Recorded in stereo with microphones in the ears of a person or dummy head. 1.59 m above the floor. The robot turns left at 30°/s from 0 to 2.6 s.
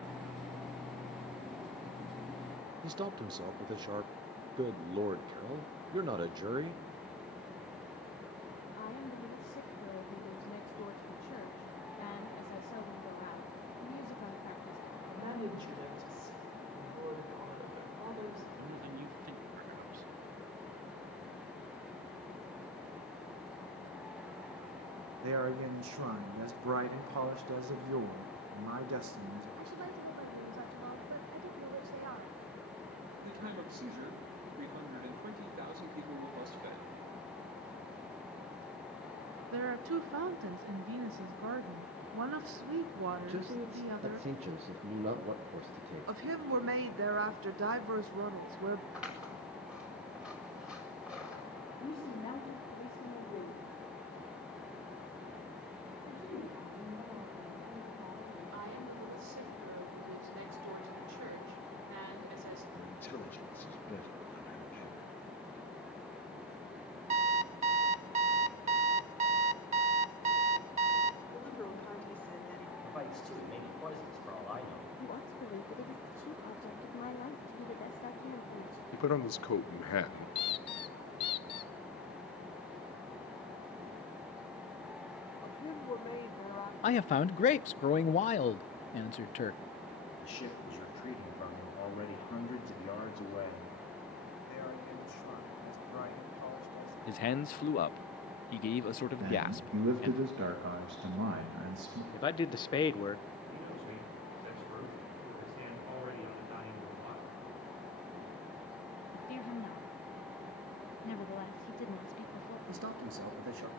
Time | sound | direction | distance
2.8 | a man speaking | 25° right (ahead or behind) | 0.8 m
8.8 | a woman speaking | 35° left (ahead or behind) | 1.6 m
15.0 | a woman speaking | 20° right (ahead or behind) | 6 m
18.6 | a man speaking | 45° right (ahead or behind) | 1.1 m
25.2 | a man speaking | 80° right | 1.6 m
29.6 | a woman speaking | 70° right (ahead or behind) | 1.6 m
33.2 | a man speaking | 40° right (ahead or behind) | 2.5 m
39.5 | a woman speaking | 75° right (ahead or behind) | 1.2 m
43.2 | a man speaking | 35° right (ahead or behind) | 1.3 m
46.1 | a woman speaking | 70° right (ahead or behind) | 1.3 m
48.9 | scissors | 5° right (ahead or behind) | 7.5 m
51.8 | a woman speaking | 25° left (ahead or behind) | 4.5 m
56.0 | a woman speaking | 15° right (ahead or behind) | 9.5 m
58.5 | a woman speaking | 75° right (ahead or behind) | 4.5 m
62.7 | a man speaking | 10° left (ahead or behind) | 2.5 m
67.1 | an alarm clock | 35° right (ahead or behind) | 1.0 m
71.3 | a woman speaking | 5° left (ahead or behind) | 6 m
72.8 | a man speaking | centre (ahead or behind) | 7 m
75.0 | a woman speaking | 35° left (ahead or behind) | 1.2 m
78.9 | a man speaking | 80° left | 1.3 m
80.3 | a squeak | 25° left (ahead or behind) | 0.6 m
85.4 | a woman speaking | 20° left (ahead or behind) | 1.3 m
86.8 | a man speaking | 35° left (ahead or behind) | 0.6 m
90.2 | a man speaking | 25° left (ahead or behind) | 2.5 m
94.5 | a man speaking | 65° left (ahead or behind) | 4 m
97.1 | a man speaking | 45° left (ahead or behind) | 0.5 m
99.2 | a man speaking | 60° right (ahead or behind) | 2 m
102.1 | a man speaking | 25° left (ahead or behind) | 1.0 m
103.5 | a man speaking | 30° right (ahead or behind) | 6 m
109.1 | a woman speaking | 45° left (ahead or behind) | 1.7 m
112.7 | a man speaking | 70° right (ahead or behind) | 2.5 m